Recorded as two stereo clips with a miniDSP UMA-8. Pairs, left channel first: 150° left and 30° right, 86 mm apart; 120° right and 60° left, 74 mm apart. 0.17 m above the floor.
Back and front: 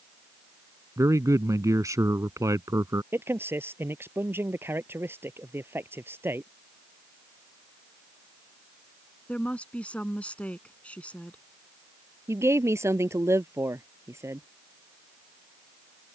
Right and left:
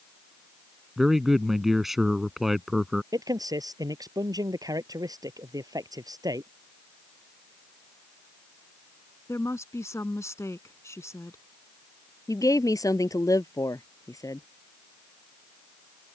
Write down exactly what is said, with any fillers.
"Very good, my dear sir," replied Parker. It consists in expunging the characteristic of the effective state. "There must be some mistake," she said. "You gave me something to live for," he said.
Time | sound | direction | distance
1.0 | a man speaking | 25° right | ?
3.1 | a man speaking | 30° left | ?
9.3 | a woman speaking | 140° right | ?
12.3 | a woman speaking | 85° right | ?